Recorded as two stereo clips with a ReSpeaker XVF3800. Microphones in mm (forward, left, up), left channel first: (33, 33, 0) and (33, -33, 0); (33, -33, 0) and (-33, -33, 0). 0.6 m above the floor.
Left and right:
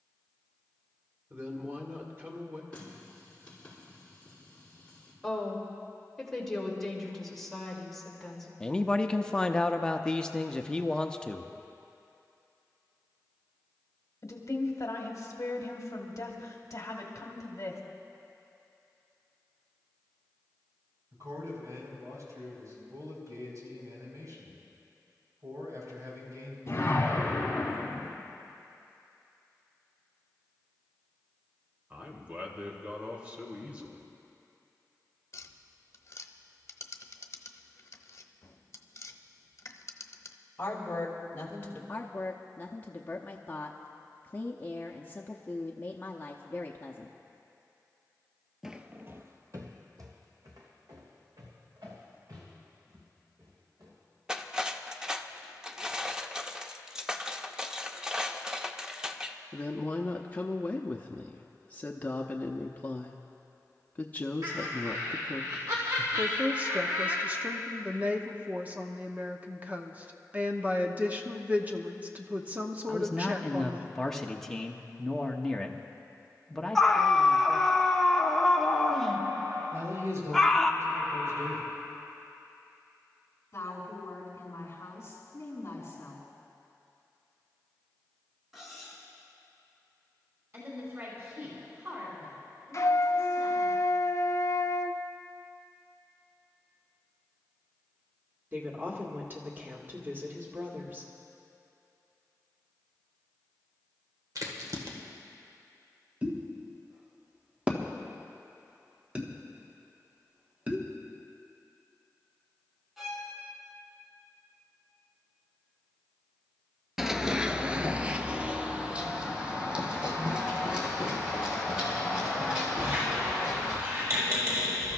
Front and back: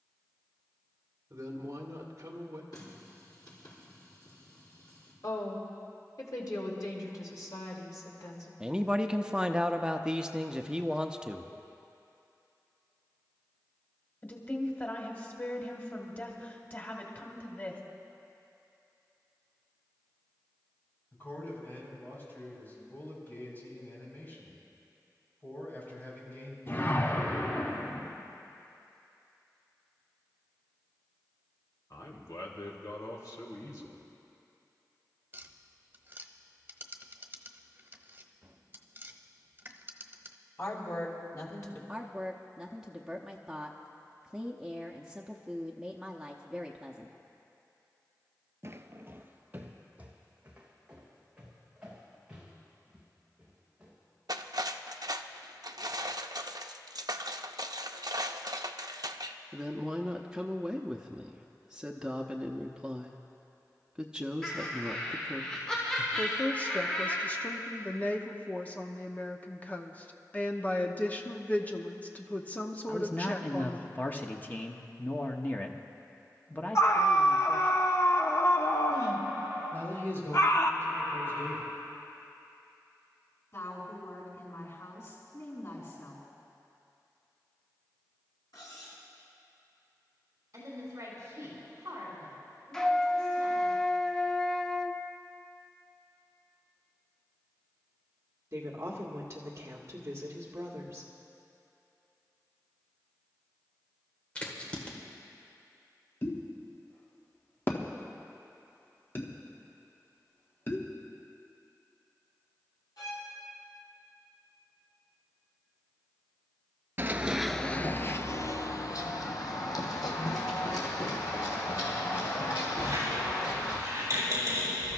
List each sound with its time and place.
1.3 s a woman speaking: 145° right, 1.9 m
2.7 s a running tap: 20° left, 5 m
5.2 s a woman speaking: 5° left, 2.5 m
8.6 s a man speaking: 135° left, 0.6 m
14.2 s a woman speaking: 60° left, 1.9 m
21.1 s a man speaking: 60° right, 4.5 m
26.7 s a whoosh: 50° left, 4.5 m
31.9 s a man speaking: 25° right, 2 m
35.3 s tapping: 125° left, 0.7 m
40.6 s a woman speaking: 30° left, 2.5 m
41.9 s a woman speaking: 105° left, 0.7 m
48.6 s footsteps: 170° right, 0.7 m; by 53.9 s 100° right, 5.5 m
54.3 s cutlery clinking: 170° right, 0.5 m
59.5 s a woman speaking: 115° left, 0.6 m
64.4 s laughter: 75° right, 1.3 m
66.2 s a woman speaking: 45° right, 0.9 m
72.9 s a man speaking: 15° left, 0.9 m
76.8 s a scream: 5° left, 1.2 m
79.7 s a man speaking: 50° right, 3.5 m
83.5 s a woman speaking: 40° left, 5.5 m
88.5 s cutlery clinking: 5° right, 4 m
90.5 s a woman speaking: 135° right, 5 m
92.7 s a flute: 80° left, 0.5 m
98.5 s a woman speaking: 140° right, 1.8 m
104.3 s a crack: 70° right, 1.8 m
106.2 s a pop: 30° right, 1.4 m
113.0 s a violin: straight ahead, 4.5 m
117.0 s running footsteps: 170° right, 0.6 m; by 123.8 s 15° right, 4.5 m
122.8 s a squeak: 135° right, 6 m